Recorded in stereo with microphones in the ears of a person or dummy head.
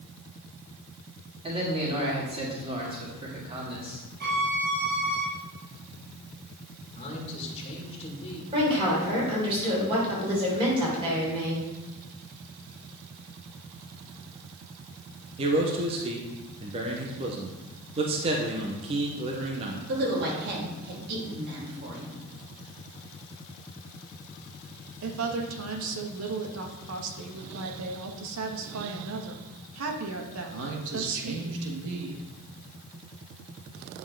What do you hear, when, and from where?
1.4 s a man speaking: 35° right (ahead or behind), 2.5 m
4.2 s a violin: 60° right (ahead or behind), 1.4 m
6.9 s a man speaking: 35° left (ahead or behind), 1.9 m
8.5 s a woman speaking: 20° right (ahead or behind), 4 m
15.4 s a man speaking: 30° right (ahead or behind), 0.8 m
19.9 s a woman speaking: 55° right (ahead or behind), 2.5 m
25.0 s a woman speaking: 85° right, 1.1 m
30.5 s a man speaking: 60° right (ahead or behind), 1.2 m